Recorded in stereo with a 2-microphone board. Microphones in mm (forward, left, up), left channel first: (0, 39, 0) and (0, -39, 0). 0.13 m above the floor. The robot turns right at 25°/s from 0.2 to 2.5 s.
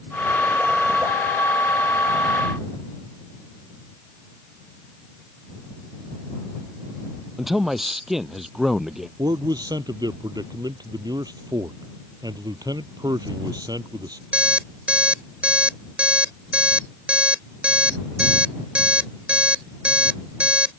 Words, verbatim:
Until my skin has grown again. Word was sent of their predicament to the nearest fort, and Lieutenant Pershing was sent with a...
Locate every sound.
7.4 s a man speaking: 5° right (ahead or behind)
9.2 s a man speaking: 60° right (ahead or behind)
14.3 s an alarm clock: 15° right (ahead or behind)